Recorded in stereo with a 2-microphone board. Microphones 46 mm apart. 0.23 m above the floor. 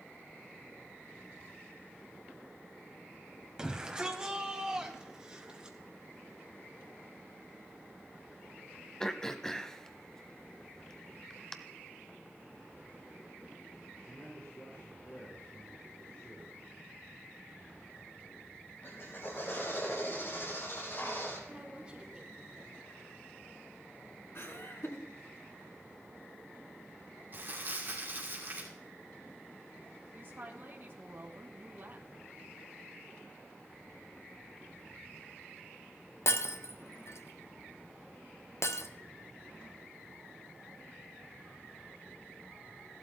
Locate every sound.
3.6 s a shout: 15° right (ahead or behind), 1.0 m; by 5.8 s 20° right (ahead or behind), 2 m
9.0 s throat clearing: 10° left (ahead or behind), 0.8 m
13.9 s a man speaking: 45° left (ahead or behind), 5.5 m
18.8 s a drill: 55° left (ahead or behind), 5 m
21.5 s a woman speaking: 20° right (ahead or behind), 5.5 m
24.4 s laughter: 60° left (ahead or behind), 2 m
27.3 s crumpling: 45° right (ahead or behind), 3 m
30.1 s a woman speaking: 45° right (ahead or behind), 1.7 m
36.3 s breaking glass: 70° left (ahead or behind), 0.8 m